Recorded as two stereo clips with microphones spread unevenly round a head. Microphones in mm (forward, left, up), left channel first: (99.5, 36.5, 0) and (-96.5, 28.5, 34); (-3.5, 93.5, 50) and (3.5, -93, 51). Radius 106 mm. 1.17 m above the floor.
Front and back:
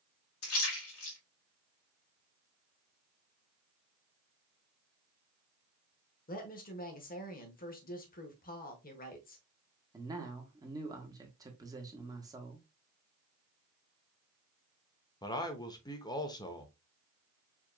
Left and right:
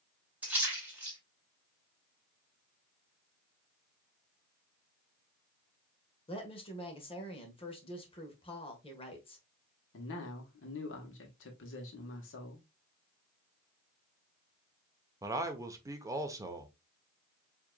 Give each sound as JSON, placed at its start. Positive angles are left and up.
{"t": 0.4, "sound": "a splash", "azimuth_deg": -5, "distance_m": 2.5}
{"t": 6.3, "sound": "a woman speaking", "azimuth_deg": 35, "distance_m": 1.3}
{"t": 9.9, "sound": "a man speaking", "azimuth_deg": 110, "distance_m": 1.4}
{"t": 15.2, "sound": "a man speaking", "azimuth_deg": -30, "distance_m": 0.7}